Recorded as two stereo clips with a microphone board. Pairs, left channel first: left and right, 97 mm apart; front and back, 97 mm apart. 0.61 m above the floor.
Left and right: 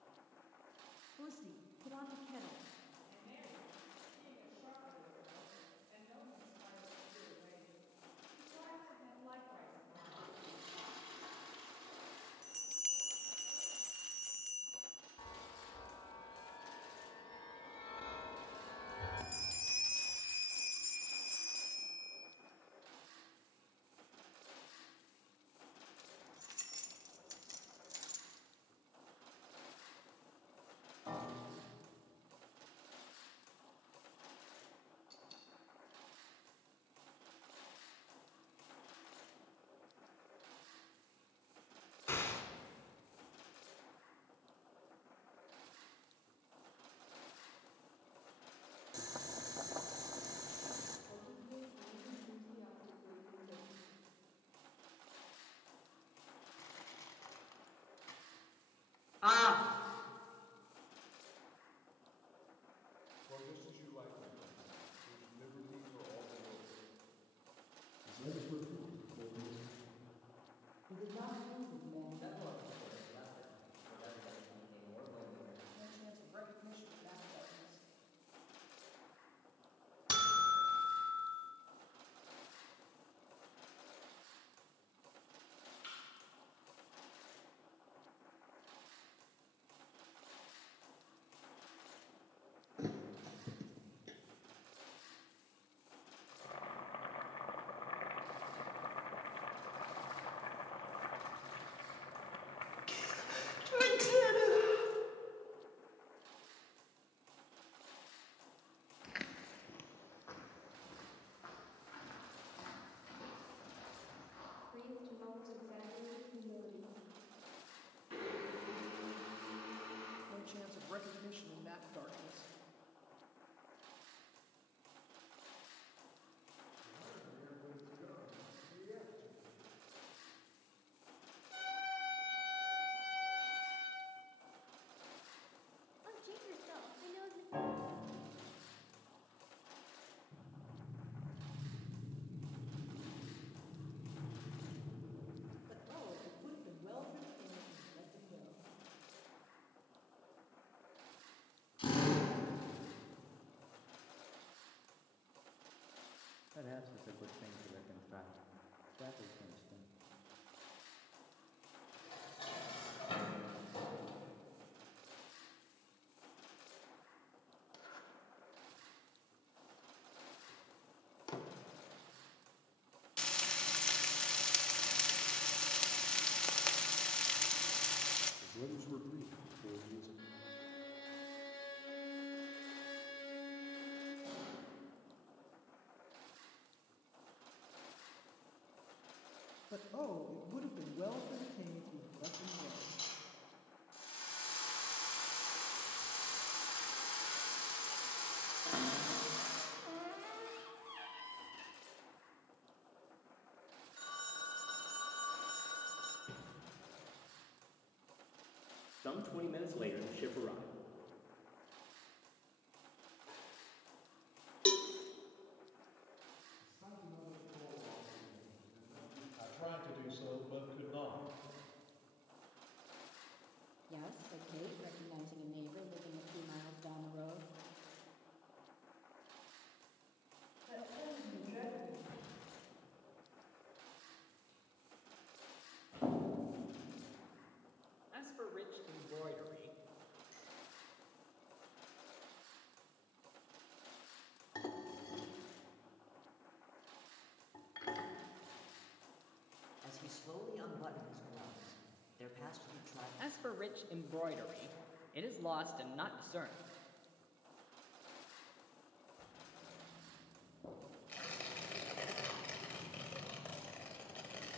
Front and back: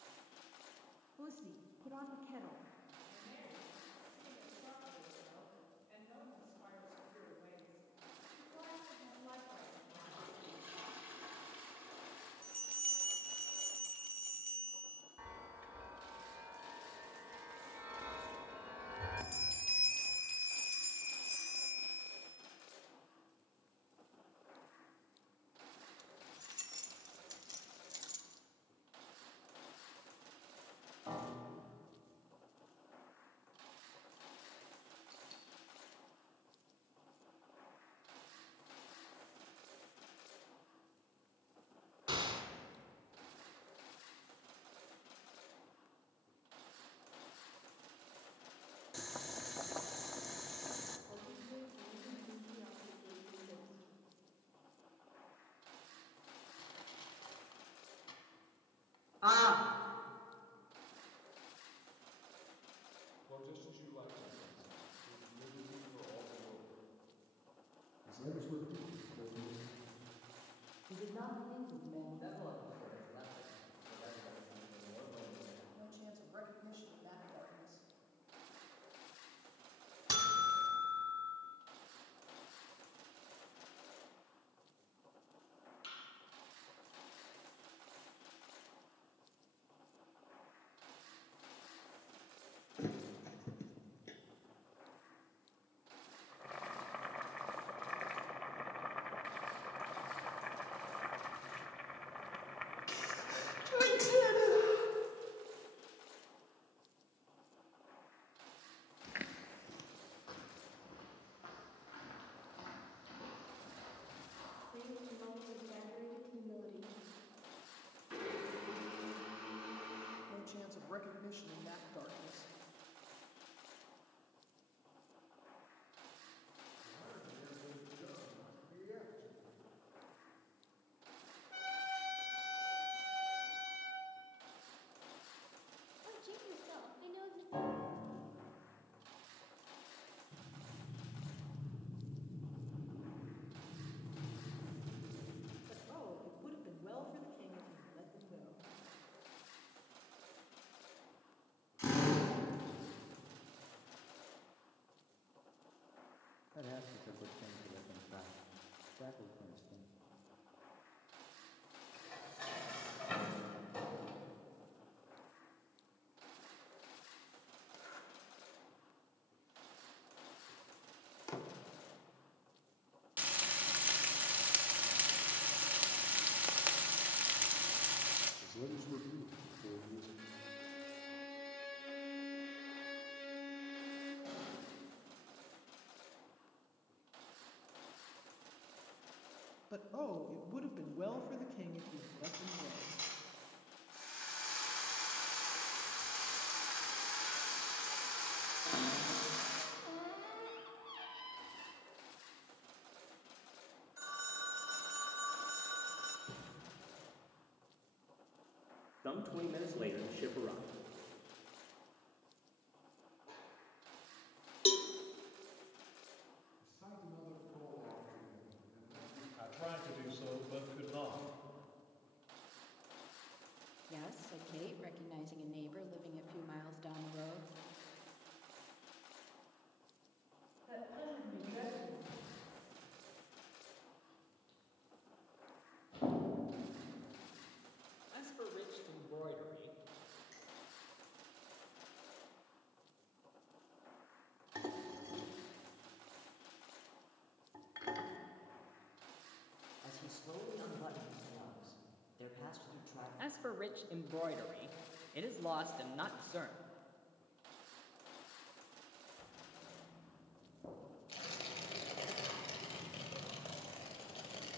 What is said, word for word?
Lucy, put on the kettle. And Mary, seeing the sparkle herself, and no one's heart stood away, replied to have likewise. Ah! Well, just as you like, Empress. There's liberty for all the world. Let us repeat those words. He did not think his men... Several of us were in lethargy, for everybody thinking more lonely and having no chance of recognition in that darkness. Breathe to moments of exaggerated humility. No chance of recognition in that darkness. You hardly have begun to reactivate. Oh, cheer yourself. I know that... But oh, it would have been well for the king if he had let them go. Perhaps it's a good thing to let them cry. That will finish them. Let us repeat those words. But oh, it would have been well for the king if he had let them go. Some twenty minutes later, the ship arrived. Sight another prologue again, and let me... I tried to do so, but could not. Yes, said Kate, recognizing a neighbor living a few miles down the road. That plan he rejected. As for rich embroidery... As he slowly unbuttoned his gloves, their passenger tried... As for rich embroidery, it is lost and not discerned.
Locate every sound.
1.2 s a woman speaking: 170° right, 1.0 m
3.1 s a woman speaking: 80° right, 3.5 m
9.9 s a toilet flushing: 110° right, 1.4 m
12.4 s a bell: 175° right, 1.2 m
15.2 s a chime: 110° left, 0.8 m
19.2 s a bell: 90° right, 3.5 m
26.0 s keys jangling: 135° right, 0.6 m
31.1 s a piano: 120° right, 2 m
35.1 s a dropped coin: 100° right, 1.7 m
42.1 s an explosion: 150° left, 0.9 m
48.9 s boiling: 90° right, 0.7 m
51.1 s a woman speaking: 90° left, 1.8 m
56.6 s crushing: 35° left, 1.2 m
59.2 s a scream: 170° right, 0.9 m
63.3 s a man speaking: 25° left, 1.9 m
68.0 s a man speaking: 60° right, 4.5 m
70.9 s a woman speaking: 85° right, 1.7 m
72.2 s a man speaking: 50° left, 2 m
75.8 s a woman speaking: 130° right, 3 m
80.1 s a buzzer: 130° right, 1.7 m
85.8 s a thud: 15° left, 3.5 m
92.8 s a thud: 50° right, 0.8 m
96.3 s boiling: 90° left, 0.6 m
102.9 s a sneeze: 15° left, 1.3 m
109.0 s footsteps: 165° right, 0.7 m; by 114.6 s 25° left, 7 m
114.7 s a woman speaking: 85° right, 3 m
118.1 s a blender: 100° right, 4 m
120.3 s a woman speaking: 25° right, 0.8 m
126.8 s a man speaking: 65° right, 3.5 m
131.5 s a trumpet: 55° right, 3.5 m
136.1 s a woman speaking: 155° right, 1.1 m
137.5 s a piano: 35° right, 4 m
140.3 s breathing: 55° right, 1.4 m
145.7 s a woman speaking: 75° right, 1.6 m
151.8 s a drill: 60° left, 2.5 m
156.5 s a man speaking: straight ahead, 0.7 m
161.9 s dishes clattering: 80° left, 1.8 m
167.7 s a zipper: 55° left, 0.7 m
173.2 s frying: 155° left, 0.6 m
178.4 s a man speaking: 40° left, 1.0 m
180.2 s a violin: 85° left, 1.0 m
184.2 s an explosion: 90° right, 2 m
189.7 s a woman speaking: 85° left, 0.8 m
192.2 s cutlery clinking: 110° left, 1.5 m
193.9 s a drill: 80° left, 2.5 m
198.7 s a cupboard door: 30° right, 1.0 m
204.0 s a phone ringing: 120° left, 1.2 m
206.3 s a whoosh: straight ahead, 3.5 m
209.0 s a man speaking: 140° left, 1.1 m
213.3 s a snare drum: 10° right, 4.5 m
214.7 s a cowbell: 10° left, 0.6 m
216.6 s a man speaking: 65° right, 5 m
219.4 s a man speaking: 85° left, 2 m
223.9 s a woman speaking: 90° right, 0.9 m
230.7 s a woman speaking: 115° right, 4.5 m
232.1 s a whoosh: 25° right, 2.5 m
238.1 s a man speaking: 20° right, 1.3 m
240.3 s a finger snap: 65° left, 4.5 m
244.6 s dishes clattering: 130° left, 1.0 m
249.8 s a man speaking: 5° left, 1.6 m
253.2 s a man speaking: 140° right, 0.6 m
259.2 s writing: 55° left, 4 m
261.1 s tearing paper: 15° left, 1.2 m